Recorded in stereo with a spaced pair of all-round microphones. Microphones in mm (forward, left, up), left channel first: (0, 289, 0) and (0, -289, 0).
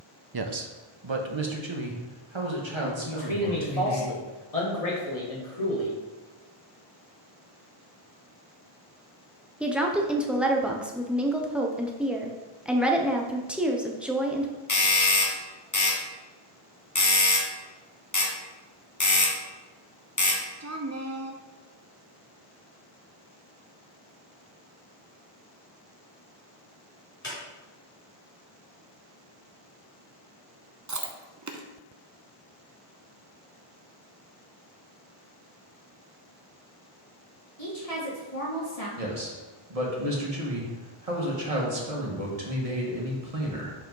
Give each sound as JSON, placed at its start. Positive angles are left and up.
{"t": 0.3, "sound": "a man speaking", "side_deg": -40, "distance_m": 0.6}
{"t": 3.0, "sound": "a man speaking", "side_deg": 85, "distance_m": 2.0}
{"t": 9.6, "sound": "a woman speaking", "side_deg": 0, "distance_m": 0.8}
{"t": 14.7, "sound": "a doorbell", "side_deg": 30, "distance_m": 1.0}
{"t": 20.6, "sound": "a woman speaking", "side_deg": -30, "distance_m": 0.6}
{"t": 27.2, "sound": "a squeak", "side_deg": 30, "distance_m": 3.5}
{"t": 30.9, "sound": "chewing", "side_deg": -30, "distance_m": 0.7}
{"t": 37.6, "sound": "a woman speaking", "side_deg": 80, "distance_m": 2.5}
{"t": 39.0, "sound": "a man speaking", "side_deg": -80, "distance_m": 1.7}